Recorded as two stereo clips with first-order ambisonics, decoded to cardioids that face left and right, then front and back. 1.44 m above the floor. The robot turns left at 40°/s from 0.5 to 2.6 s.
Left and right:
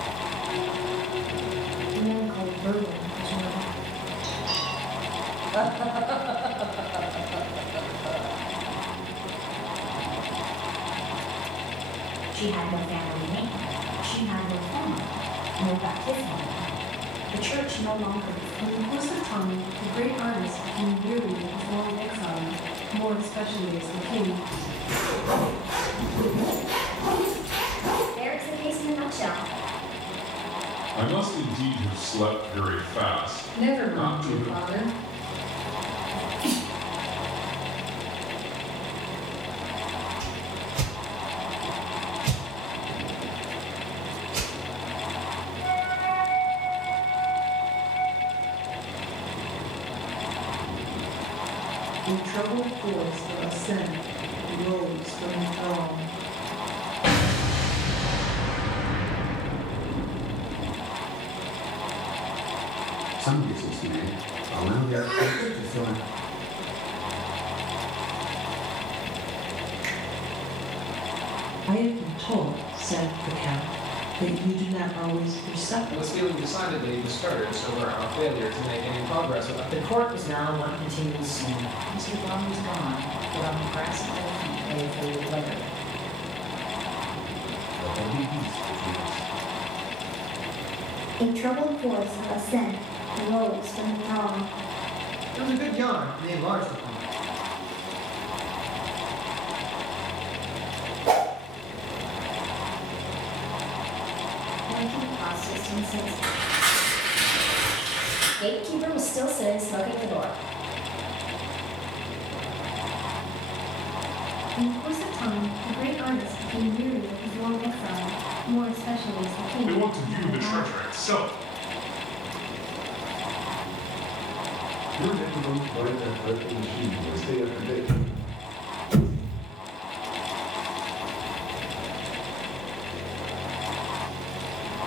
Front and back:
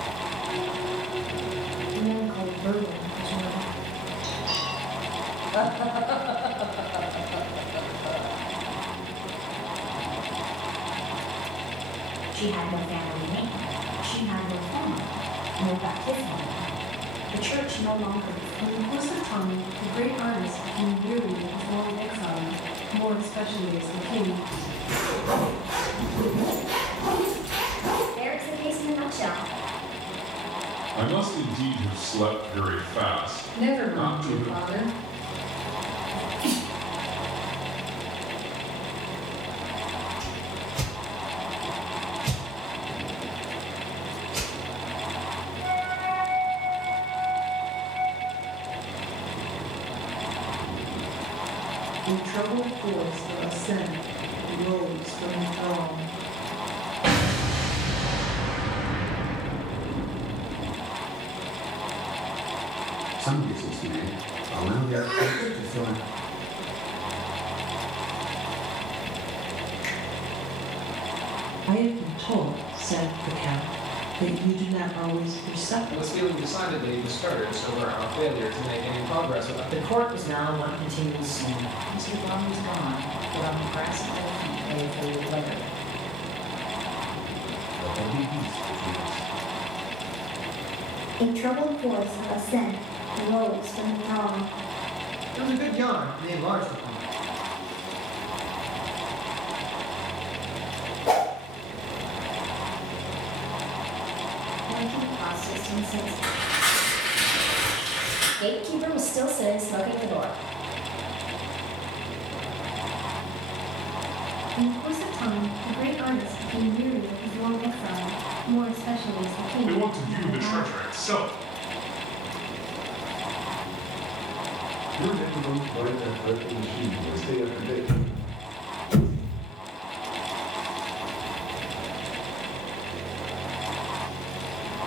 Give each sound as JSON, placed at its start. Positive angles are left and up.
{"t": 1.9, "sound": "a woman speaking", "azimuth_deg": -110, "distance_m": 0.9}
{"t": 4.2, "sound": "cutlery clinking", "azimuth_deg": -165, "distance_m": 1.5}
{"t": 5.5, "sound": "laughter", "azimuth_deg": -5, "distance_m": 0.6}
{"t": 12.3, "sound": "a woman speaking", "azimuth_deg": 60, "distance_m": 1.0}
{"t": 18.6, "sound": "a woman speaking", "azimuth_deg": 35, "distance_m": 1.3}
{"t": 24.5, "sound": "a zipper", "azimuth_deg": 135, "distance_m": 1.7}
{"t": 28.1, "sound": "a woman speaking", "azimuth_deg": 180, "distance_m": 1.2}
{"t": 30.9, "sound": "a man speaking", "azimuth_deg": 135, "distance_m": 0.9}
{"t": 33.5, "sound": "a woman speaking", "azimuth_deg": 130, "distance_m": 1.1}
{"t": 36.1, "sound": "a sneeze", "azimuth_deg": -160, "distance_m": 1.3}
{"t": 40.2, "sound": "a whoosh", "azimuth_deg": -110, "distance_m": 0.8}
{"t": 45.6, "sound": "a flute", "azimuth_deg": 120, "distance_m": 1.0}
{"t": 52.1, "sound": "a woman speaking", "azimuth_deg": -145, "distance_m": 0.8}
{"t": 57.0, "sound": "an explosion", "azimuth_deg": 115, "distance_m": 1.0}
{"t": 63.2, "sound": "a man speaking", "azimuth_deg": 105, "distance_m": 0.7}
{"t": 64.9, "sound": "a sneeze", "azimuth_deg": -165, "distance_m": 1.3}
{"t": 69.8, "sound": "a finger snap", "azimuth_deg": -55, "distance_m": 0.6}
{"t": 71.7, "sound": "a woman speaking", "azimuth_deg": -175, "distance_m": 0.5}
{"t": 75.9, "sound": "a man speaking", "azimuth_deg": 35, "distance_m": 0.7}
{"t": 79.7, "sound": "a man speaking", "azimuth_deg": 150, "distance_m": 0.9}
{"t": 81.9, "sound": "a woman speaking", "azimuth_deg": 5, "distance_m": 0.6}
{"t": 87.8, "sound": "a man speaking", "azimuth_deg": 50, "distance_m": 1.0}
{"t": 91.2, "sound": "a woman speaking", "azimuth_deg": 0, "distance_m": 0.8}
{"t": 95.4, "sound": "a man speaking", "azimuth_deg": -140, "distance_m": 0.8}
{"t": 101.1, "sound": "a whoosh", "azimuth_deg": -65, "distance_m": 0.8}
{"t": 104.7, "sound": "a woman speaking", "azimuth_deg": 150, "distance_m": 0.8}
{"t": 106.2, "sound": "tearing paper", "azimuth_deg": -75, "distance_m": 1.3}
{"t": 108.4, "sound": "a woman speaking", "azimuth_deg": 170, "distance_m": 0.7}
{"t": 114.6, "sound": "a woman speaking", "azimuth_deg": 150, "distance_m": 0.7}
{"t": 119.7, "sound": "a man speaking", "azimuth_deg": 95, "distance_m": 0.8}
{"t": 125.0, "sound": "a man speaking", "azimuth_deg": 35, "distance_m": 1.1}
{"t": 127.9, "sound": "a thud", "azimuth_deg": -15, "distance_m": 1.3}